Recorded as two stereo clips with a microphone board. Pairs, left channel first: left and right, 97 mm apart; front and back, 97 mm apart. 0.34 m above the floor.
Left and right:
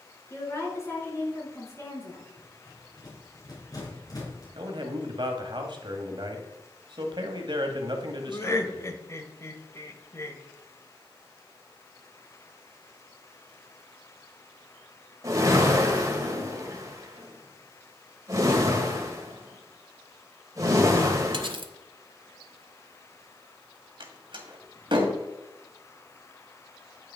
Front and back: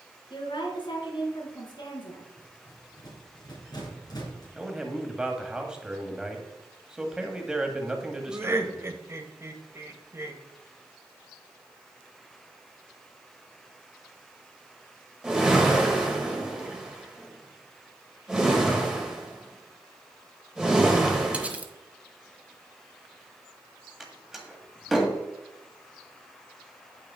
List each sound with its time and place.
0.3 s a woman speaking: 30° left, 4 m
2.4 s a rattle: 45° left, 4 m
4.5 s a man speaking: 100° right, 1.7 m
8.3 s laughter: 135° left, 1.1 m
15.2 s a whoosh: 105° right, 1.8 m
21.3 s cutlery clinking: 105° right, 1.0 m
24.0 s a door slam: 95° right, 1.6 m